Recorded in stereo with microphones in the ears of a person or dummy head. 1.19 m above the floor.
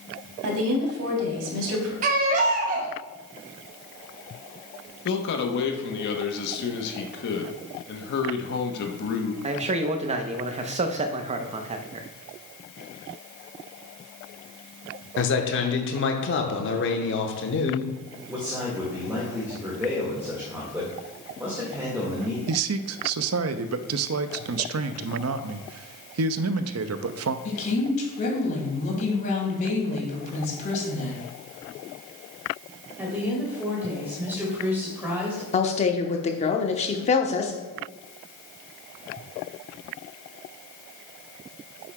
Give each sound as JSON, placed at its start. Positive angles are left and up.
{"t": 0.4, "sound": "a woman speaking", "side_deg": -80, "distance_m": 3.0}
{"t": 2.0, "sound": "a baby crying", "side_deg": -45, "distance_m": 1.3}
{"t": 5.0, "sound": "a man speaking", "side_deg": 55, "distance_m": 0.9}
{"t": 9.4, "sound": "a man speaking", "side_deg": -35, "distance_m": 0.7}
{"t": 15.2, "sound": "a man speaking", "side_deg": 55, "distance_m": 0.9}
{"t": 18.3, "sound": "a man speaking", "side_deg": -15, "distance_m": 1.7}
{"t": 22.5, "sound": "a man speaking", "side_deg": -80, "distance_m": 0.6}
{"t": 27.4, "sound": "a woman speaking", "side_deg": 40, "distance_m": 2.0}
{"t": 33.0, "sound": "a woman speaking", "side_deg": -10, "distance_m": 3.0}
{"t": 35.5, "sound": "a woman speaking", "side_deg": 35, "distance_m": 0.8}